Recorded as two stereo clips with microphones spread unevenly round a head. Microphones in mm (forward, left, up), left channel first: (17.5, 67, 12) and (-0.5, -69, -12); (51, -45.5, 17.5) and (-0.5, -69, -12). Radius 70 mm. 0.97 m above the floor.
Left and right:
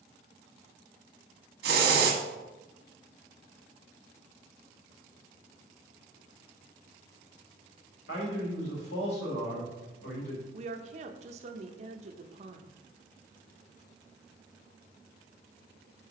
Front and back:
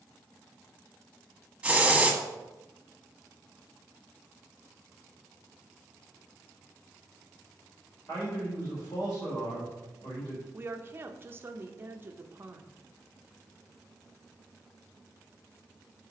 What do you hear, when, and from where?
1.6 s a hiss: 85° right, 1.3 m
8.1 s a man speaking: 90° left, 3 m
10.5 s a woman speaking: 130° right, 0.7 m